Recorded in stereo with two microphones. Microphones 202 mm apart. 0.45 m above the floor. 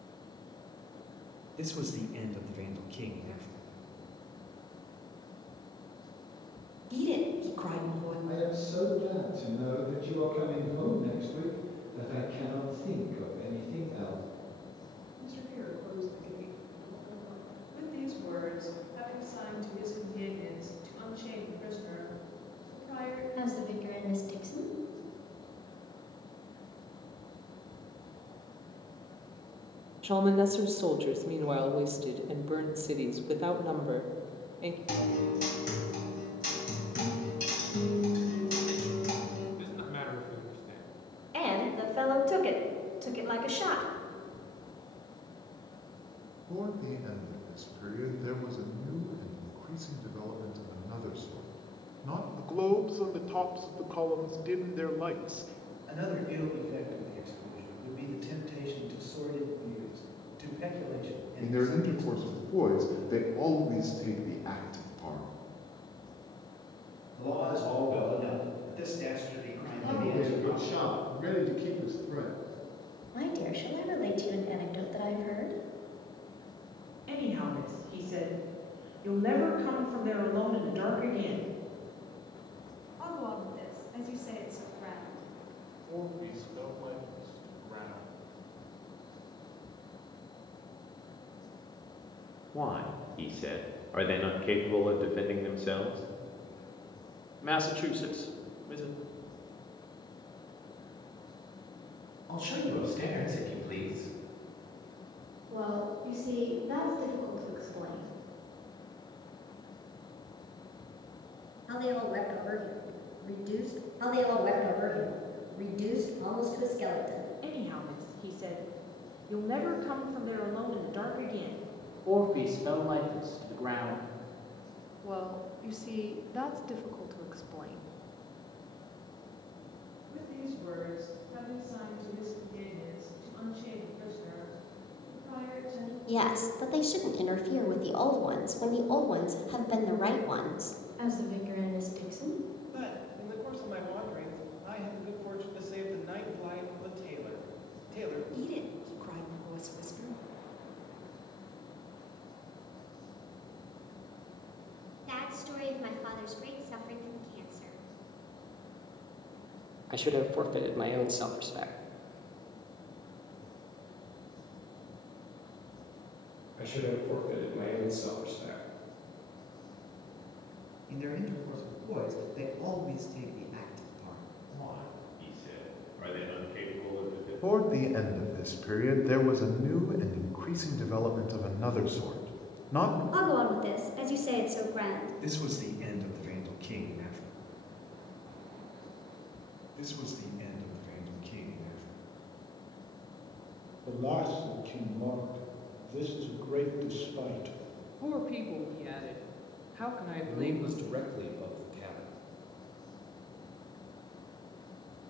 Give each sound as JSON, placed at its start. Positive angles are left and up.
{"t": 1.6, "sound": "a man speaking", "side_deg": -35, "distance_m": 1.2}
{"t": 6.9, "sound": "a woman speaking", "side_deg": -30, "distance_m": 2.0}
{"t": 8.3, "sound": "a man speaking", "side_deg": -55, "distance_m": 3.0}
{"t": 15.2, "sound": "a woman speaking", "side_deg": -55, "distance_m": 3.0}
{"t": 17.7, "sound": "a woman speaking", "side_deg": 45, "distance_m": 3.0}
{"t": 23.4, "sound": "a woman speaking", "side_deg": 40, "distance_m": 2.0}
{"t": 30.0, "sound": "a woman speaking", "side_deg": -30, "distance_m": 0.8}
{"t": 34.9, "sound": "a guitar", "side_deg": 40, "distance_m": 3.5}
{"t": 39.6, "sound": "a man speaking", "side_deg": 35, "distance_m": 1.4}
{"t": 41.3, "sound": "a woman speaking", "side_deg": -35, "distance_m": 1.6}
{"t": 46.5, "sound": "a man speaking", "side_deg": -30, "distance_m": 1.6}
{"t": 52.4, "sound": "a man speaking", "side_deg": -5, "distance_m": 0.7}
{"t": 55.9, "sound": "a man speaking", "side_deg": -55, "distance_m": 2.5}
{"t": 61.4, "sound": "a man speaking", "side_deg": 15, "distance_m": 1.0}
{"t": 67.2, "sound": "a man speaking", "side_deg": 45, "distance_m": 3.0}
{"t": 69.6, "sound": "a man speaking", "side_deg": 65, "distance_m": 3.0}
{"t": 73.1, "sound": "a woman speaking", "side_deg": 45, "distance_m": 1.7}
{"t": 77.1, "sound": "a woman speaking", "side_deg": -55, "distance_m": 1.9}
{"t": 83.0, "sound": "a woman speaking", "side_deg": -5, "distance_m": 2.5}
{"t": 85.9, "sound": "a man speaking", "side_deg": -25, "distance_m": 1.6}
{"t": 92.5, "sound": "a man speaking", "side_deg": 5, "distance_m": 0.8}
{"t": 97.4, "sound": "a woman speaking", "side_deg": 5, "distance_m": 1.3}
{"t": 102.3, "sound": "a man speaking", "side_deg": 45, "distance_m": 3.5}
{"t": 105.5, "sound": "a woman speaking", "side_deg": -60, "distance_m": 1.9}
{"t": 111.7, "sound": "a woman speaking", "side_deg": 70, "distance_m": 3.0}
{"t": 114.0, "sound": "a woman speaking", "side_deg": -50, "distance_m": 1.8}
{"t": 117.4, "sound": "a woman speaking", "side_deg": -20, "distance_m": 1.0}
{"t": 122.1, "sound": "a man speaking", "side_deg": -20, "distance_m": 1.1}
{"t": 125.0, "sound": "a woman speaking", "side_deg": -5, "distance_m": 0.9}
{"t": 130.1, "sound": "a woman speaking", "side_deg": -60, "distance_m": 3.0}
{"t": 136.1, "sound": "a woman speaking", "side_deg": 30, "distance_m": 0.9}
{"t": 141.0, "sound": "a woman speaking", "side_deg": -45, "distance_m": 1.8}
{"t": 142.7, "sound": "a man speaking", "side_deg": -45, "distance_m": 2.0}
{"t": 148.3, "sound": "a woman speaking", "side_deg": -40, "distance_m": 1.6}
{"t": 155.1, "sound": "a woman speaking", "side_deg": -40, "distance_m": 1.5}
{"t": 159.9, "sound": "a man speaking", "side_deg": -25, "distance_m": 0.8}
{"t": 166.6, "sound": "a man speaking", "side_deg": 45, "distance_m": 2.0}
{"t": 170.9, "sound": "a man speaking", "side_deg": -55, "distance_m": 2.0}
{"t": 174.5, "sound": "a man speaking", "side_deg": 60, "distance_m": 3.0}
{"t": 177.4, "sound": "a man speaking", "side_deg": 10, "distance_m": 0.9}
{"t": 183.1, "sound": "a woman speaking", "side_deg": -30, "distance_m": 1.4}
{"t": 185.2, "sound": "a man speaking", "side_deg": -55, "distance_m": 1.4}
{"t": 189.8, "sound": "a man speaking", "side_deg": 30, "distance_m": 1.8}
{"t": 193.9, "sound": "a man speaking", "side_deg": -35, "distance_m": 1.5}
{"t": 198.0, "sound": "a woman speaking", "side_deg": -5, "distance_m": 0.9}
{"t": 200.2, "sound": "a man speaking", "side_deg": -25, "distance_m": 1.0}